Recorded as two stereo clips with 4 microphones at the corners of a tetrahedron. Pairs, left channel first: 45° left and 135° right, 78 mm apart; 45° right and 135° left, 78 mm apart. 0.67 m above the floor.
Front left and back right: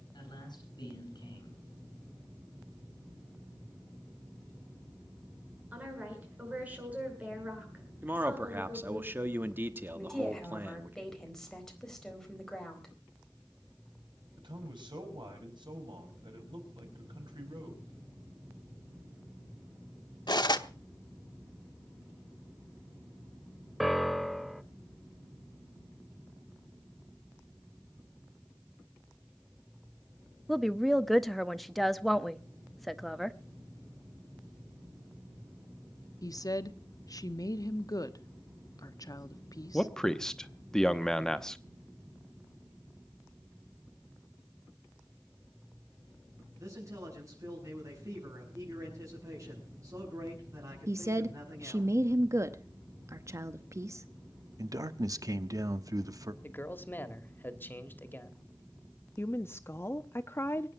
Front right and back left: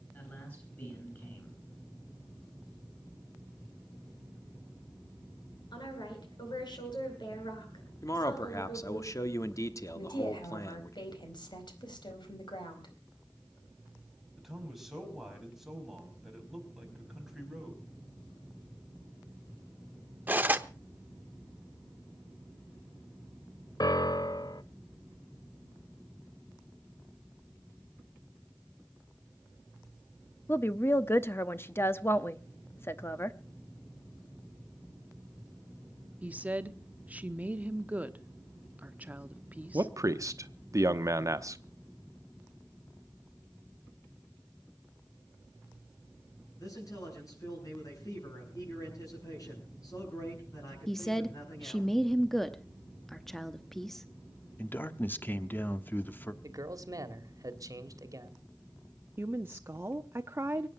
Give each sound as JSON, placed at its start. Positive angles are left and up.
{"t": 0.1, "sound": "a man speaking", "azimuth_deg": 15, "distance_m": 9.5}
{"t": 5.7, "sound": "a woman speaking", "azimuth_deg": -65, "distance_m": 7.5}
{"t": 8.0, "sound": "a man speaking", "azimuth_deg": -75, "distance_m": 1.0}
{"t": 9.9, "sound": "a woman speaking", "azimuth_deg": -40, "distance_m": 4.0}
{"t": 14.4, "sound": "a man speaking", "azimuth_deg": -140, "distance_m": 5.0}
{"t": 20.3, "sound": "cutlery clinking", "azimuth_deg": 70, "distance_m": 0.9}
{"t": 23.8, "sound": "a piano", "azimuth_deg": -45, "distance_m": 0.5}
{"t": 30.5, "sound": "a woman speaking", "azimuth_deg": -45, "distance_m": 0.8}
{"t": 36.2, "sound": "a woman speaking", "azimuth_deg": 70, "distance_m": 0.9}
{"t": 39.7, "sound": "a man speaking", "azimuth_deg": 125, "distance_m": 0.8}
{"t": 46.6, "sound": "a man speaking", "azimuth_deg": -90, "distance_m": 7.0}
{"t": 50.9, "sound": "a woman speaking", "azimuth_deg": -130, "distance_m": 0.7}
{"t": 54.6, "sound": "a man speaking", "azimuth_deg": -105, "distance_m": 1.0}
{"t": 56.4, "sound": "a man speaking", "azimuth_deg": 105, "distance_m": 1.5}
{"t": 59.2, "sound": "a woman speaking", "azimuth_deg": 90, "distance_m": 0.6}